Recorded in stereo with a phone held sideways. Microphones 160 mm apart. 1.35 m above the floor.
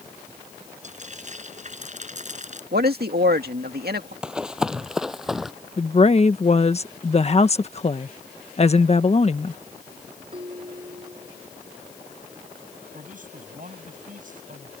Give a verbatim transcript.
What is the origin of the inequality? The grave was the house of clay, as in Babylonia. Well, this was one of the feasts of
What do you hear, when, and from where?
0.8 s frying: 50° right (ahead or behind)
2.7 s a man speaking: 80° right
4.2 s running footsteps: 5° right (ahead or behind); by 5.5 s centre (ahead or behind)
5.8 s a woman speaking: 40° left (ahead or behind)
10.3 s a ringtone: 35° right (ahead or behind)
12.9 s a man speaking: 60° right (ahead or behind)